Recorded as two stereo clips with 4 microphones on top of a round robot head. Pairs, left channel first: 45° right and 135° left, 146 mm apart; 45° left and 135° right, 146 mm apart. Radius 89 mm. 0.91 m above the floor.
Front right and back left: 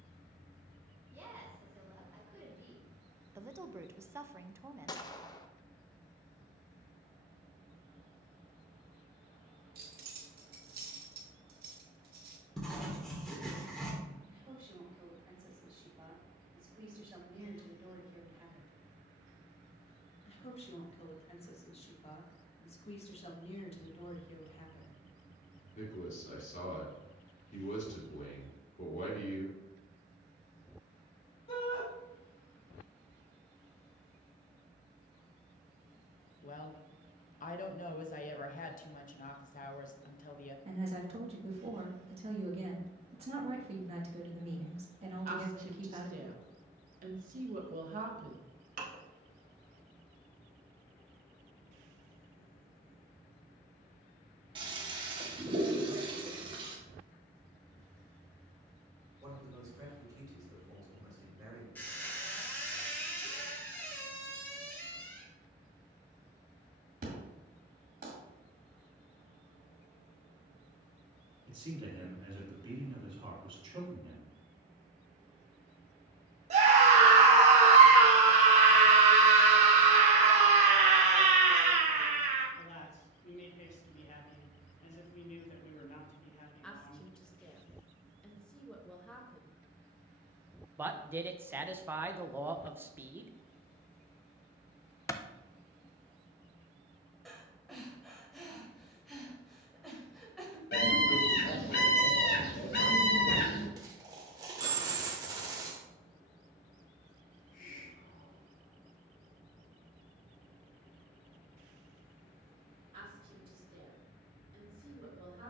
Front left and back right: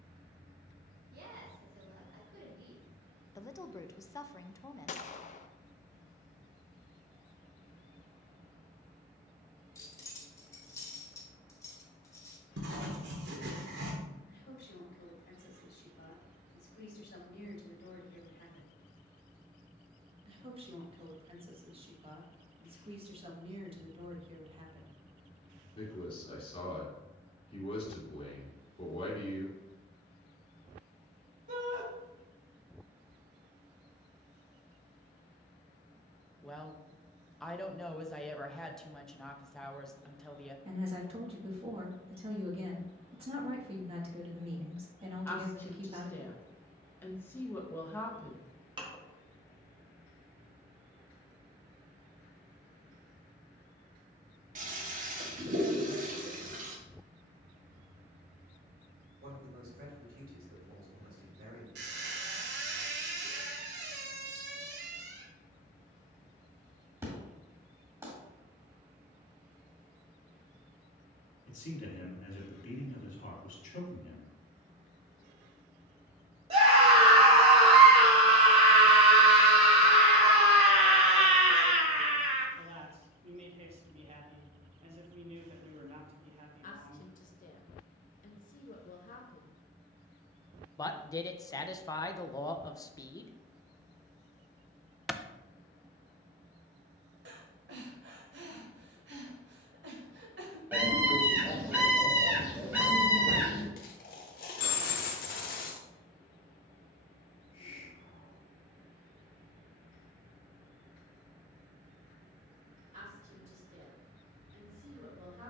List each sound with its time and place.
1.1 s a woman speaking: 150° right, 1.6 m
3.4 s a woman speaking: 85° left, 0.5 m
4.9 s a gunshot: 15° left, 0.5 m
9.8 s keys jangling: 115° left, 1.3 m
12.6 s writing: 130° right, 1.3 m
14.3 s a woman speaking: 70° left, 2.5 m
20.2 s a woman speaking: 85° right, 1.3 m
25.8 s a man speaking: 10° right, 2.5 m
31.5 s a shout: 100° right, 3 m
36.4 s a woman speaking: 40° right, 0.9 m
40.6 s a woman speaking: straight behind, 1.6 m
45.2 s a woman speaking: 120° left, 1.2 m
48.8 s dishes clattering: 170° left, 1.3 m
54.5 s a toilet flushing: 165° right, 1.2 m
59.2 s a man speaking: 160° right, 3 m
61.8 s a squeak: 125° right, 1.2 m
67.0 s an explosion: 155° left, 2.5 m
71.5 s a man speaking: 80° left, 2.5 m
76.5 s a scream: 175° left, 1.5 m
82.6 s a man speaking: 85° right, 1.4 m
86.6 s a woman speaking: 40° left, 1.1 m
90.8 s a man speaking: 75° left, 0.6 m
95.1 s a clap: 50° right, 0.6 m
97.2 s breathing: 135° right, 0.9 m
100.7 s a scream: 55° right, 3.5 m
103.8 s a dropped coin: 70° left, 0.8 m
107.3 s a hiss: 10° right, 0.9 m
112.9 s a woman speaking: 170° right, 3 m